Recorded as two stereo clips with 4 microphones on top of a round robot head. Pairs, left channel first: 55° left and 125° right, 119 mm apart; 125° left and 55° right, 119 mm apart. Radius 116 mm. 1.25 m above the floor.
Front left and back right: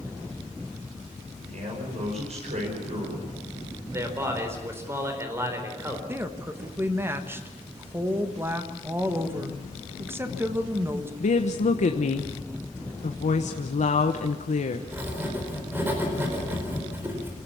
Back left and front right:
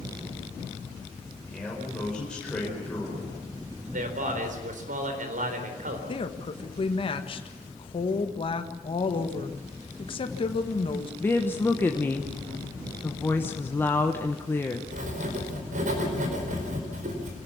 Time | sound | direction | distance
1.4 | a man speaking | 155° right | 5.5 m
3.9 | a man speaking | 55° right | 4 m
6.1 | a woman speaking | 165° left | 1.7 m
11.2 | a woman speaking | 50° left | 1.2 m
14.9 | writing | 50° right | 4.5 m